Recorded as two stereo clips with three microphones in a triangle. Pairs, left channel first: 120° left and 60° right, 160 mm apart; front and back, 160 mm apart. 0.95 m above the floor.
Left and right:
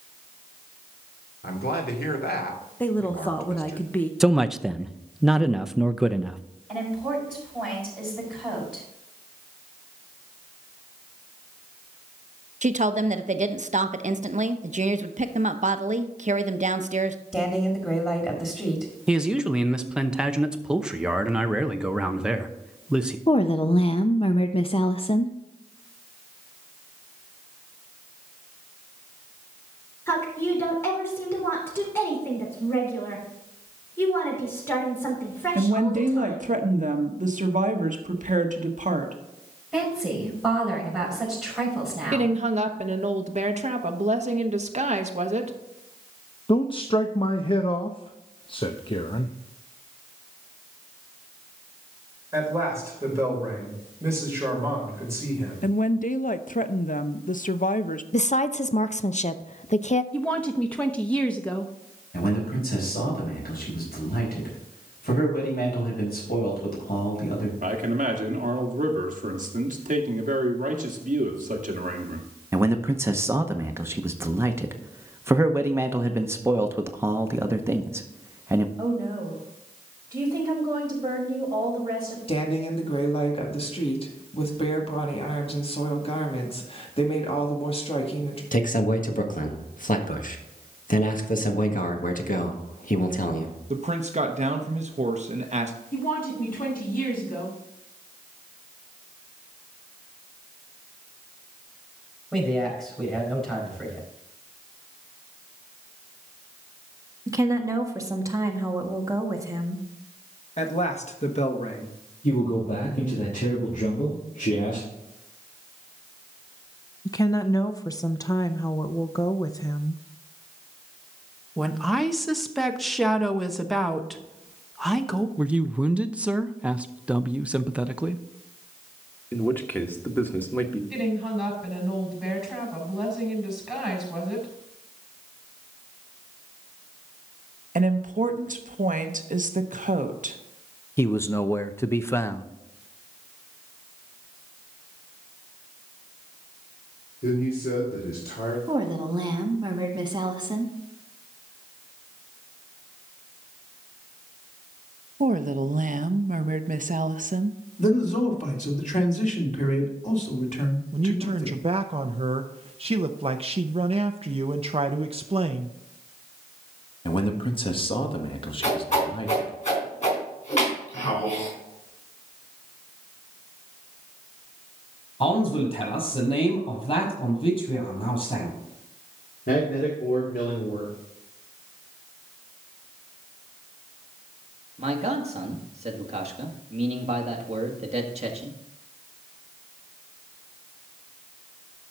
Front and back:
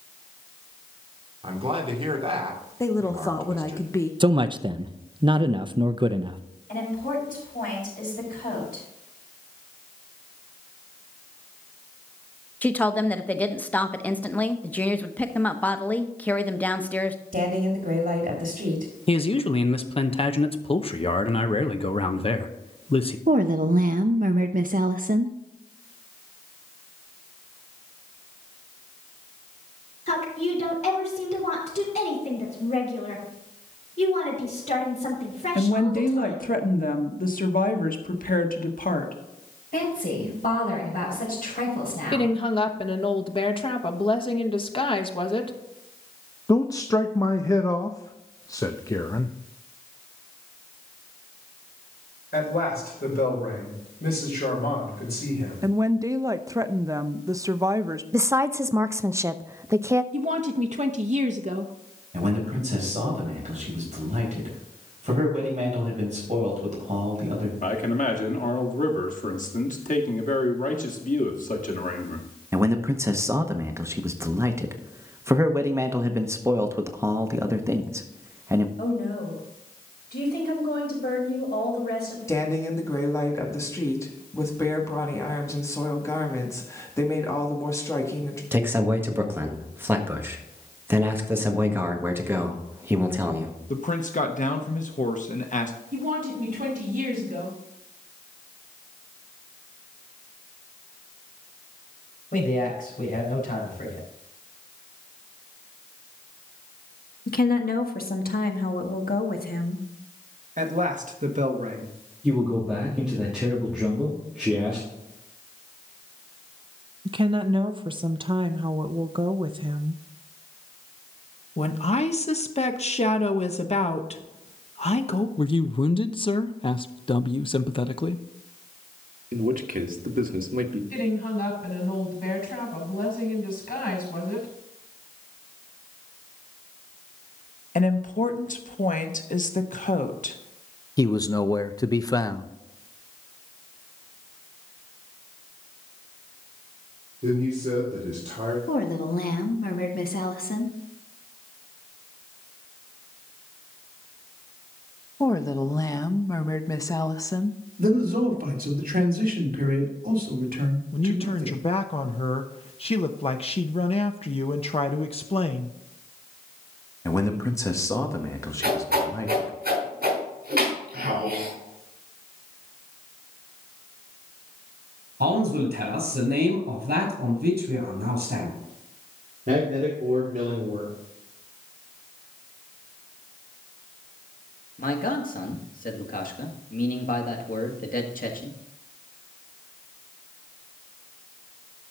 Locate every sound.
1.4 s a man speaking: 125° left, 2 m
2.8 s a woman speaking: 55° left, 0.8 m
4.2 s a man speaking: 145° right, 0.6 m
6.7 s a woman speaking: 25° left, 5.5 m
12.6 s a woman speaking: 75° right, 0.8 m
17.3 s a woman speaking: 165° right, 1.8 m
19.1 s a man speaking: 20° left, 0.7 m
23.3 s a woman speaking: 170° left, 0.5 m
30.1 s a woman speaking: 45° left, 3.5 m
35.5 s a woman speaking: 25° right, 1.2 m
39.7 s a woman speaking: 30° left, 5 m
42.1 s a woman speaking: 45° right, 1.0 m
46.5 s a man speaking: 70° left, 0.6 m
52.3 s a man speaking: 10° left, 4.5 m
55.6 s a woman speaking: 115° left, 0.6 m
58.1 s a woman speaking: 115° left, 0.6 m
60.1 s a woman speaking: 160° right, 0.8 m
62.1 s a man speaking: 135° left, 4.5 m
67.6 s a man speaking: 30° right, 2.0 m
72.5 s a man speaking: 120° right, 0.9 m
78.8 s a woman speaking: 10° left, 4.5 m
82.3 s a woman speaking: 70° left, 2 m
88.5 s a man speaking: 105° left, 1.5 m
93.7 s a man speaking: 25° right, 1.0 m
95.9 s a woman speaking: 145° left, 6.5 m
102.3 s a man speaking: 35° left, 4 m
107.3 s a woman speaking: 10° left, 1.5 m
110.6 s a man speaking: 155° left, 1.6 m
112.2 s a man speaking: 95° left, 2.5 m
117.0 s a woman speaking: 170° left, 0.6 m
121.6 s a woman speaking: 30° left, 1.0 m
125.4 s a man speaking: 15° left, 0.5 m
129.3 s a man speaking: 160° right, 1.3 m
130.9 s a woman speaking: 30° left, 6 m
137.8 s a woman speaking: 30° right, 0.8 m
141.0 s a man speaking: 55° left, 0.6 m
147.2 s a man speaking: 140° left, 2.5 m
148.7 s a woman speaking: straight ahead, 1.6 m
155.2 s a woman speaking: 65° right, 0.7 m
157.8 s a man speaking: 160° left, 2.5 m
160.9 s a man speaking: 30° right, 0.6 m
167.1 s a man speaking: 70° left, 1.4 m
168.6 s a whoosh: 165° left, 5 m
175.2 s a man speaking: 175° left, 6 m
179.5 s a man speaking: 145° left, 2.5 m
184.8 s a man speaking: 20° right, 1.8 m